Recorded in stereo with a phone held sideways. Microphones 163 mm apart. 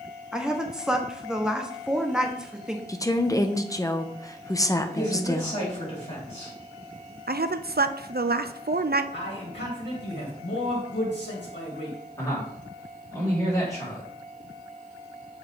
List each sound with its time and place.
0.3 s a woman speaking: 5° right (ahead or behind), 1.0 m
2.9 s a woman speaking: 20° left (ahead or behind), 0.7 m
4.9 s a man speaking: 40° left (ahead or behind), 4 m
7.3 s a woman speaking: 65° right (ahead or behind), 0.5 m
9.1 s a man speaking: 90° left, 2.5 m
12.2 s a man speaking: 20° left (ahead or behind), 4 m